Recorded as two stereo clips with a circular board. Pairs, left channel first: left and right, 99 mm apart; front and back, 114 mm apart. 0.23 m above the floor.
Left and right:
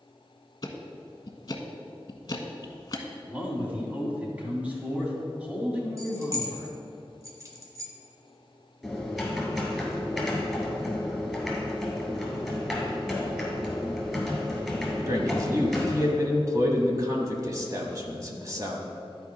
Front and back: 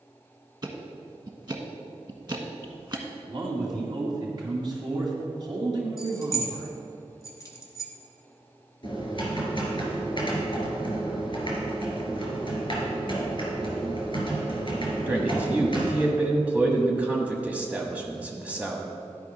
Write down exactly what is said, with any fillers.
Along with the oath, it comes forth holding a revolver. During his youth, he had been employed in the convict establishments of the South.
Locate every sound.
0.6 s ticking: 130° left, 1.2 m
3.2 s a man speaking: 160° right, 1.9 m
6.0 s keys jangling: 50° right, 1.2 m
8.8 s typing on a keyboard: 5° right, 2 m
15.1 s a man speaking: 110° right, 1.1 m